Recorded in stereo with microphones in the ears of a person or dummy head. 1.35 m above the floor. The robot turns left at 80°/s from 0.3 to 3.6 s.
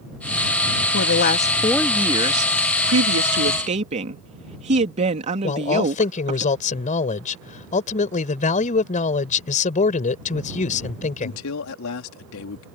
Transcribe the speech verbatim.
For the last four years, previous to escaping, he had been under While the yoke. While all thinking results in knowledge, ultimately the value of knowledge is subordinate to its use in thinking. Until at last a day would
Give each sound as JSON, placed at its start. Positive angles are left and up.
{"t": 0.9, "sound": "a woman speaking", "azimuth_deg": 75}
{"t": 5.4, "sound": "a man speaking", "side_deg": 35}
{"t": 11.2, "sound": "a man speaking", "side_deg": 75}